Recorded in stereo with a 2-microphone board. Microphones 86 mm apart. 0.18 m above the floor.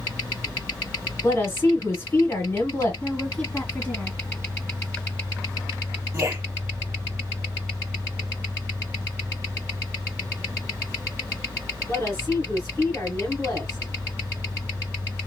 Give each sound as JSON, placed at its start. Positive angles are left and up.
{"t": 1.2, "sound": "a woman speaking", "side_deg": 35, "distance_m": 1.9}
{"t": 3.0, "sound": "a woman speaking", "side_deg": 15, "distance_m": 1.6}
{"t": 6.1, "sound": "a man speaking", "side_deg": -30, "distance_m": 1.7}
{"t": 11.9, "sound": "a woman speaking", "side_deg": 30, "distance_m": 1.8}